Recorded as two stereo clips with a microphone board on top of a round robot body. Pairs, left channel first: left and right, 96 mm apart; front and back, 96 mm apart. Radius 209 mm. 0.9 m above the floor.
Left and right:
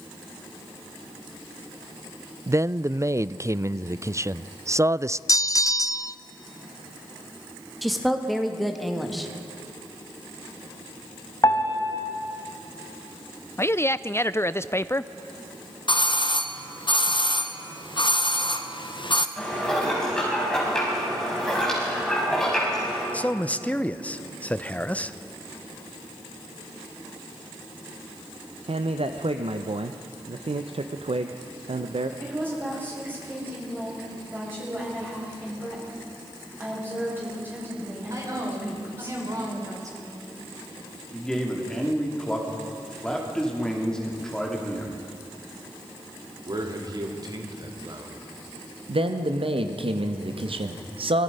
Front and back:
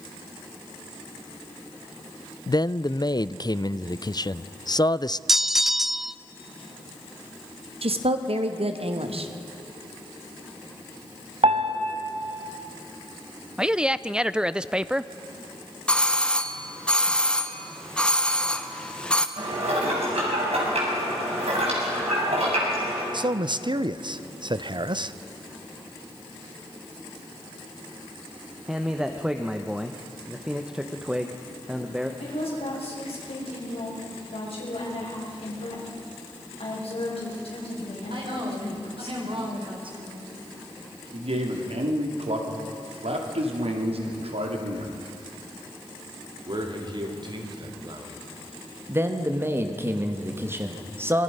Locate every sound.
2.5 s a man speaking: 35° right, 0.5 m
5.3 s a bell: 95° left, 0.5 m
7.8 s a woman speaking: straight behind, 1.7 m
11.4 s a piano: 150° left, 1.5 m
13.6 s a man speaking: 110° left, 0.6 m
15.9 s a doorbell: 80° left, 1.4 m
19.4 s dishes clattering: 175° left, 5.5 m
23.1 s a man speaking: 165° left, 0.9 m
28.7 s a man speaking: 100° right, 0.9 m
32.2 s a woman speaking: 20° right, 5 m
38.1 s a woman speaking: 145° right, 4 m
41.1 s a man speaking: 175° left, 3 m
46.5 s a man speaking: 140° right, 2.5 m
48.9 s a man speaking: 115° right, 1.2 m